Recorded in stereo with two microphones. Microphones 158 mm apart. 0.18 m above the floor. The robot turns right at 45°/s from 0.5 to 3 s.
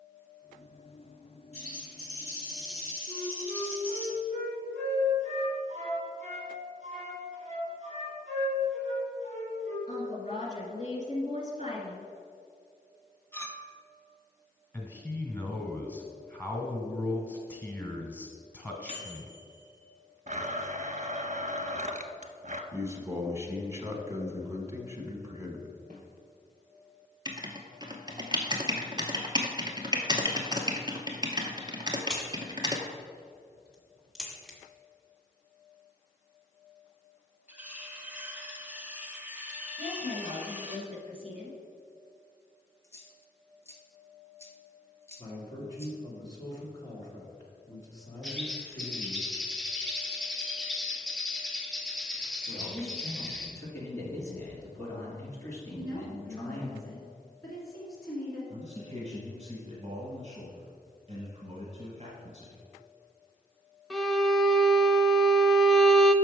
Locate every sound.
1.5 s a bird: 50° right, 2.5 m; by 4.1 s 15° left, 2.5 m
3.1 s a flute: 45° right (ahead or behind), 2.5 m
9.9 s a woman speaking: 45° left (ahead or behind), 2.5 m
13.3 s a clink: 15° left (ahead or behind), 0.7 m
14.7 s a man speaking: 10° left (ahead or behind), 1.3 m
18.9 s a microwave: 45° left (ahead or behind), 1.0 m
20.3 s a blender: 55° right (ahead or behind), 0.6 m
22.7 s a man speaking: 20° right (ahead or behind), 1.0 m
25.9 s a snare drum: 50° right (ahead or behind), 1.9 m
27.2 s writing: 25° right (ahead or behind), 0.8 m
32.1 s a crack: 5° right (ahead or behind), 1.7 m
37.5 s cutlery clinking: 10° right (ahead or behind), 0.8 m
39.8 s a woman speaking: 45° right (ahead or behind), 1.9 m
42.8 s a dropped coin: 20° left (ahead or behind), 0.9 m
45.2 s a man speaking: 25° left (ahead or behind), 2 m
48.2 s a bird: 5° left (ahead or behind), 1.4 m
52.5 s a man speaking: 20° left (ahead or behind), 2.5 m
55.8 s a woman speaking: 20° left (ahead or behind), 2.0 m
58.5 s a man speaking: 40° right (ahead or behind), 1.3 m
63.9 s a violin: centre (ahead or behind), 0.5 m